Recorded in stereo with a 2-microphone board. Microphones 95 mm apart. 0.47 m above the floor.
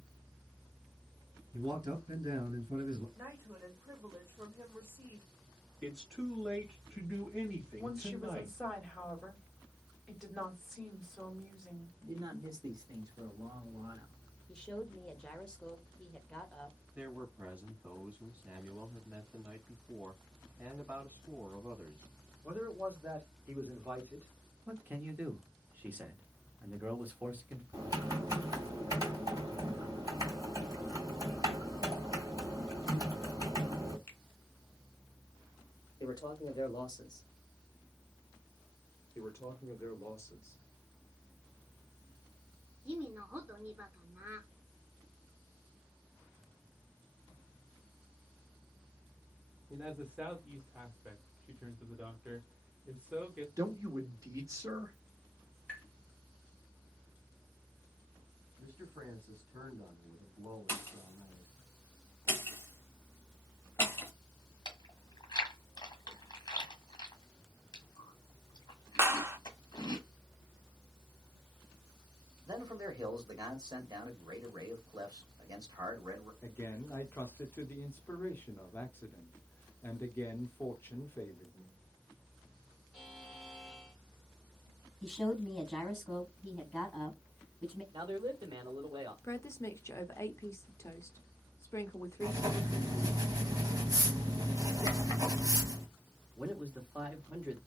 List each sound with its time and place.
1.5 s a man speaking: 50° right (ahead or behind), 2.5 m
3.1 s a woman speaking: 25° right (ahead or behind), 2 m
5.8 s a man speaking: 5° left (ahead or behind), 2 m
7.8 s a woman speaking: 5° left (ahead or behind), 2.5 m
12.0 s a man speaking: 40° right (ahead or behind), 1.5 m
14.5 s a woman speaking: 10° left (ahead or behind), 1.3 m
16.9 s a man speaking: 15° right (ahead or behind), 2.5 m
22.4 s a man speaking: 15° right (ahead or behind), 1.4 m
24.7 s a man speaking: 15° right (ahead or behind), 1.2 m
27.7 s typing on a keyboard: 40° right (ahead or behind), 2.5 m
34.1 s a finger snap: 25° left (ahead or behind), 1.1 m
36.0 s a man speaking: 45° left (ahead or behind), 1.5 m
39.1 s a man speaking: 30° left (ahead or behind), 1.4 m
42.9 s a woman speaking: 20° right (ahead or behind), 0.8 m
49.7 s a man speaking: 15° right (ahead or behind), 1.0 m
53.6 s a man speaking: 35° right (ahead or behind), 1.2 m
55.7 s tapping: 10° left (ahead or behind), 2 m
58.6 s a man speaking: 30° right (ahead or behind), 2.5 m
60.7 s a pop: 25° left (ahead or behind), 1.2 m
64.7 s chewing: 50° left (ahead or behind), 1.6 m
69.0 s a clap: 25° right (ahead or behind), 0.5 m
72.4 s a man speaking: 45° right (ahead or behind), 1.8 m
76.4 s a man speaking: 25° left (ahead or behind), 0.9 m
82.9 s a buzzer: 5° left (ahead or behind), 1.8 m
85.0 s a woman speaking: 5° left (ahead or behind), 2.5 m
87.9 s a man speaking: 55° right (ahead or behind), 1.4 m
89.2 s a woman speaking: 30° left (ahead or behind), 0.8 m
92.2 s writing: 40° right (ahead or behind), 1.3 m
96.4 s a man speaking: 10° right (ahead or behind), 1.3 m